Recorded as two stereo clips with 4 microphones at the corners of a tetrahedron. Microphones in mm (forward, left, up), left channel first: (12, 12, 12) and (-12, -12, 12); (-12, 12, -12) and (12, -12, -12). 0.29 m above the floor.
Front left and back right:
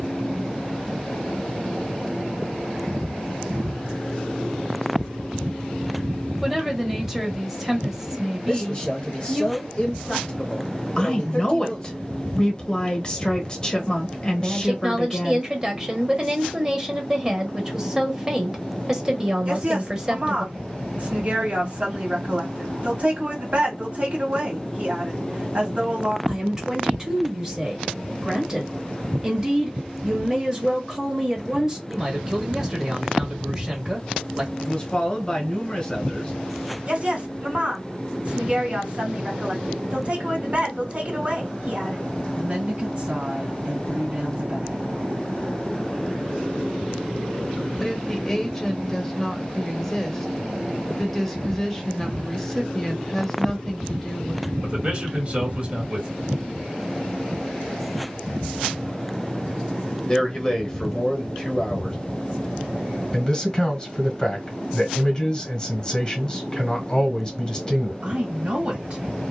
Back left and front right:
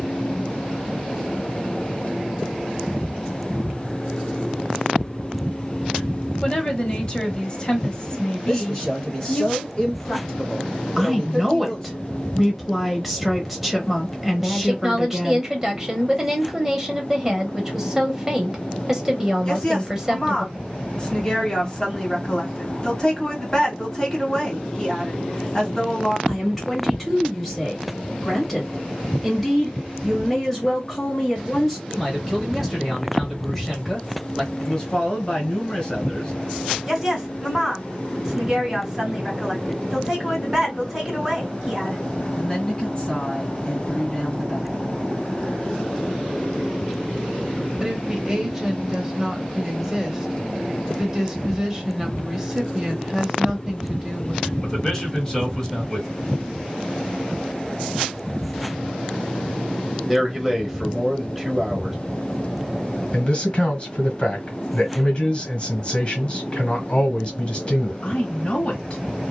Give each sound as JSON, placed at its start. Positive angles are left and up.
{"t": 6.4, "sound": "a woman speaking", "azimuth_deg": 150, "distance_m": 1.0}
{"t": 8.5, "sound": "a man speaking", "azimuth_deg": 75, "distance_m": 1.2}
{"t": 11.0, "sound": "a woman speaking", "azimuth_deg": 40, "distance_m": 0.9}
{"t": 14.4, "sound": "a woman speaking", "azimuth_deg": -95, "distance_m": 0.9}
{"t": 19.4, "sound": "a woman speaking", "azimuth_deg": -165, "distance_m": 1.6}
{"t": 26.3, "sound": "a woman speaking", "azimuth_deg": -165, "distance_m": 1.3}
{"t": 31.9, "sound": "a man speaking", "azimuth_deg": -150, "distance_m": 1.2}
{"t": 34.6, "sound": "a man speaking", "azimuth_deg": 95, "distance_m": 1.6}
{"t": 36.9, "sound": "a woman speaking", "azimuth_deg": -125, "distance_m": 1.8}
{"t": 42.4, "sound": "a woman speaking", "azimuth_deg": -175, "distance_m": 2.0}
{"t": 47.8, "sound": "a woman speaking", "azimuth_deg": -5, "distance_m": 0.9}
{"t": 54.6, "sound": "a man speaking", "azimuth_deg": -160, "distance_m": 1.6}
{"t": 60.1, "sound": "a man speaking", "azimuth_deg": 40, "distance_m": 0.9}
{"t": 63.1, "sound": "a man speaking", "azimuth_deg": 105, "distance_m": 1.4}
{"t": 68.0, "sound": "a woman speaking", "azimuth_deg": -170, "distance_m": 1.2}